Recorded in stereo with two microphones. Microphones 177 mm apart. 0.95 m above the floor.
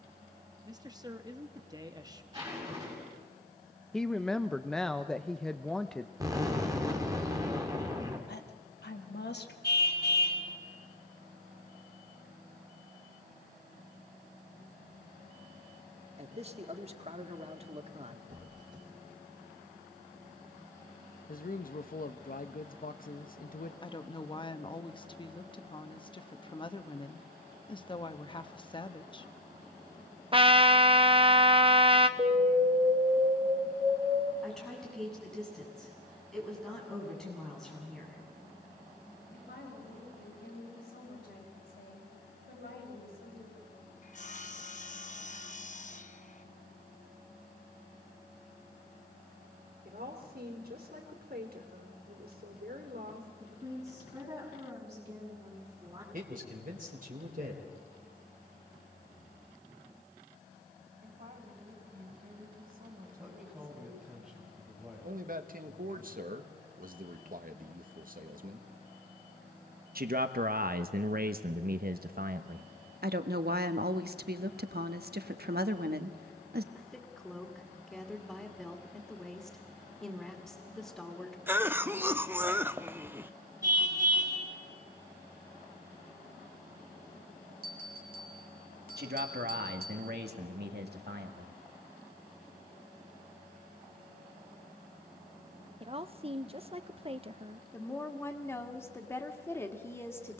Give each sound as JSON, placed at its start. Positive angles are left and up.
{"t": 0.7, "sound": "a man speaking", "side_deg": -20, "distance_m": 1.2}
{"t": 2.3, "sound": "a zipper", "side_deg": -20, "distance_m": 8.0}
{"t": 3.9, "sound": "a woman speaking", "side_deg": 5, "distance_m": 0.6}
{"t": 6.2, "sound": "an explosion", "side_deg": -20, "distance_m": 2.5}
{"t": 8.3, "sound": "a woman speaking", "side_deg": 70, "distance_m": 1.7}
{"t": 9.6, "sound": "a car horn", "side_deg": 65, "distance_m": 2.5}
{"t": 16.2, "sound": "a man speaking", "side_deg": -35, "distance_m": 1.6}
{"t": 18.3, "sound": "a squeak", "side_deg": -25, "distance_m": 6.0}
{"t": 21.3, "sound": "a man speaking", "side_deg": 55, "distance_m": 0.9}
{"t": 23.8, "sound": "a woman speaking", "side_deg": 30, "distance_m": 1.0}
{"t": 30.3, "sound": "a trumpet", "side_deg": -30, "distance_m": 0.8}
{"t": 32.2, "sound": "an alarm", "side_deg": -35, "distance_m": 2.0}
{"t": 34.4, "sound": "a woman speaking", "side_deg": 5, "distance_m": 7.5}
{"t": 39.3, "sound": "a woman speaking", "side_deg": 80, "distance_m": 5.5}
{"t": 44.0, "sound": "sawing", "side_deg": 45, "distance_m": 0.9}
{"t": 49.9, "sound": "a woman speaking", "side_deg": -60, "distance_m": 3.5}
{"t": 53.4, "sound": "a woman speaking", "side_deg": -20, "distance_m": 8.5}
{"t": 56.1, "sound": "a man speaking", "side_deg": -50, "distance_m": 3.0}
{"t": 61.0, "sound": "a woman speaking", "side_deg": -50, "distance_m": 4.5}
{"t": 63.2, "sound": "a man speaking", "side_deg": -5, "distance_m": 6.5}
{"t": 65.0, "sound": "a man speaking", "side_deg": -55, "distance_m": 1.3}
{"t": 70.0, "sound": "a man speaking", "side_deg": -60, "distance_m": 0.8}
{"t": 73.0, "sound": "a woman speaking", "side_deg": -65, "distance_m": 1.1}
{"t": 76.7, "sound": "a woman speaking", "side_deg": 0, "distance_m": 1.8}
{"t": 81.5, "sound": "a cough", "side_deg": -10, "distance_m": 0.5}
{"t": 83.6, "sound": "a car horn", "side_deg": -20, "distance_m": 6.0}
{"t": 87.6, "sound": "a bell", "side_deg": -55, "distance_m": 1.9}
{"t": 89.0, "sound": "a man speaking", "side_deg": -70, "distance_m": 2.0}
{"t": 95.8, "sound": "a woman speaking", "side_deg": -35, "distance_m": 0.6}
{"t": 97.7, "sound": "a woman speaking", "side_deg": 15, "distance_m": 1.8}